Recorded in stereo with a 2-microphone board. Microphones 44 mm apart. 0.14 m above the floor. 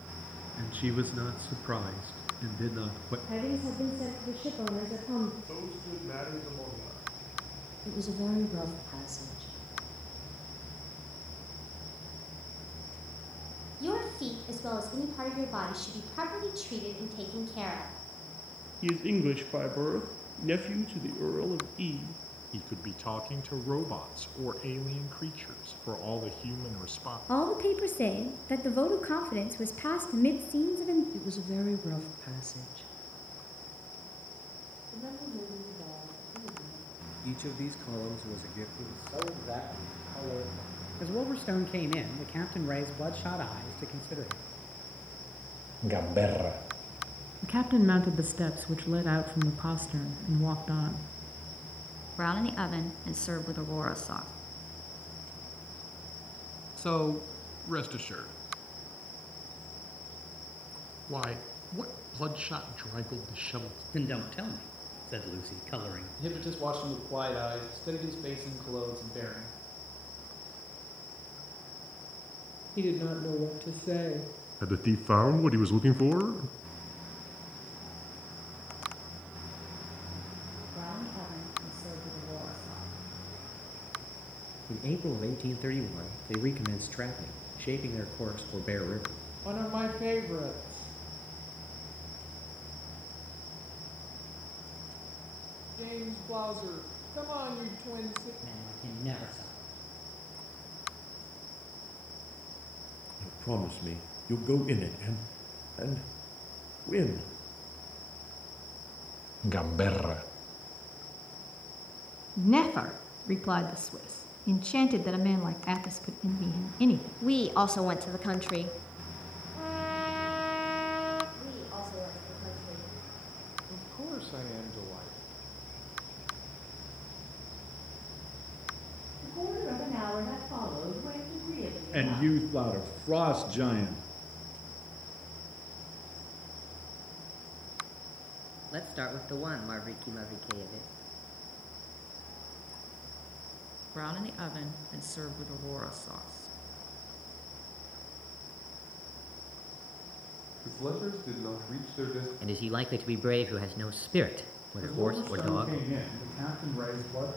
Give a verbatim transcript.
And she was not surprised and did not quit. Tidings had been sent to the ship owners at home. So stood matters among us. It was a very rough passage. Your feet, as well as any part of your body, should be properly treated and taken care of. He is English by birth, nephew to the Earl of E. He could be talking to robots or alien creatures for all the human response. All the papers say that the vote of confidence was passed amid scenes of an... It was a very rough passage. Each of these columns was a gift of so exactly color. As Wolverstone came in, the captain raised bloodshot eyes to consider him. Gaberra. The captain mounted the steps which led out from the postern and walked on. Brown in the oven and served with Aurora sauce. So, rest assured. Why, what bloodshot draggled the shovel? Then don't tell me, said Lucy, coloring. The hypnotist watched him with quiet eyes, studied his face and clothes and bearing. He did not know what to say. Had the thief found what he was looking for? In April of eighteen thirty-one, they recommenced trapping, shaping their course for Bear River. One of my favorites. James Blauser, come on, you twin sick. Man like him never saw. Promise me you'll go in it and and win. Gaberra. Never, replied the Swiss, enchanted that a man like Athos could envy him anything. We also went to the country. We also went to the country. Of course I am delighted. A quarter of an hour that followed went agreeably. And you thought a frost giant. Let's start with the one, Marviki Mavikeyevich. Brown in the oven and served with Aurora sauce. His letters did not reach their destination. And is he likely to be brave who has no spirit, whether horse or dog? Came in, the captain raised blood.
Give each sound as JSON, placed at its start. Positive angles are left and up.
{"t": 0.6, "sound": "a man speaking", "side_deg": -35, "distance_m": 1.8}
{"t": 3.3, "sound": "a woman speaking", "side_deg": -30, "distance_m": 3.5}
{"t": 5.4, "sound": "a man speaking", "side_deg": 30, "distance_m": 10.0}
{"t": 7.8, "sound": "a woman speaking", "side_deg": -5, "distance_m": 5.5}
{"t": 13.8, "sound": "a woman speaking", "side_deg": -10, "distance_m": 6.0}
{"t": 18.8, "sound": "a man speaking", "side_deg": -15, "distance_m": 2.5}
{"t": 22.5, "sound": "a man speaking", "side_deg": 25, "distance_m": 1.3}
{"t": 27.3, "sound": "a woman speaking", "side_deg": 45, "distance_m": 2.5}
{"t": 31.1, "sound": "a woman speaking", "side_deg": 20, "distance_m": 2.5}
{"t": 34.9, "sound": "a woman speaking", "side_deg": -75, "distance_m": 6.5}
{"t": 37.2, "sound": "a man speaking", "side_deg": 50, "distance_m": 2.0}
{"t": 38.8, "sound": "a man speaking", "side_deg": -40, "distance_m": 8.5}
{"t": 41.0, "sound": "a man speaking", "side_deg": 35, "distance_m": 2.5}
{"t": 45.8, "sound": "a man speaking", "side_deg": -65, "distance_m": 2.5}
{"t": 47.4, "sound": "a woman speaking", "side_deg": -40, "distance_m": 1.7}
{"t": 52.2, "sound": "a woman speaking", "side_deg": 20, "distance_m": 1.5}
{"t": 56.8, "sound": "a man speaking", "side_deg": 20, "distance_m": 1.3}
{"t": 61.1, "sound": "a man speaking", "side_deg": -25, "distance_m": 1.7}
{"t": 63.9, "sound": "a man speaking", "side_deg": 30, "distance_m": 3.0}
{"t": 66.2, "sound": "a man speaking", "side_deg": -25, "distance_m": 5.0}
{"t": 72.8, "sound": "a woman speaking", "side_deg": 40, "distance_m": 4.0}
{"t": 74.6, "sound": "a man speaking", "side_deg": -15, "distance_m": 1.3}
{"t": 80.8, "sound": "a woman speaking", "side_deg": -70, "distance_m": 4.0}
{"t": 84.7, "sound": "a man speaking", "side_deg": 40, "distance_m": 2.5}
{"t": 89.5, "sound": "a woman speaking", "side_deg": -35, "distance_m": 4.5}
{"t": 95.8, "sound": "a woman speaking", "side_deg": -70, "distance_m": 4.0}
{"t": 98.4, "sound": "a man speaking", "side_deg": 30, "distance_m": 3.5}
{"t": 103.2, "sound": "a man speaking", "side_deg": 55, "distance_m": 2.5}
{"t": 109.4, "sound": "a man speaking", "side_deg": 20, "distance_m": 1.1}
{"t": 112.4, "sound": "a woman speaking", "side_deg": 25, "distance_m": 1.6}
{"t": 117.2, "sound": "a woman speaking", "side_deg": 20, "distance_m": 1.2}
{"t": 119.5, "sound": "a trumpet", "side_deg": -5, "distance_m": 1.8}
{"t": 121.4, "sound": "a woman speaking", "side_deg": -65, "distance_m": 8.5}
{"t": 123.7, "sound": "a man speaking", "side_deg": -35, "distance_m": 4.0}
{"t": 129.2, "sound": "a woman speaking", "side_deg": -55, "distance_m": 9.5}
{"t": 131.9, "sound": "a man speaking", "side_deg": -20, "distance_m": 2.5}
{"t": 138.7, "sound": "a man speaking", "side_deg": -30, "distance_m": 2.0}
{"t": 143.9, "sound": "a woman speaking", "side_deg": 0, "distance_m": 2.0}
{"t": 150.7, "sound": "a man speaking", "side_deg": 25, "distance_m": 6.5}
{"t": 152.4, "sound": "a man speaking", "side_deg": -35, "distance_m": 1.3}
{"t": 154.8, "sound": "a man speaking", "side_deg": -50, "distance_m": 8.0}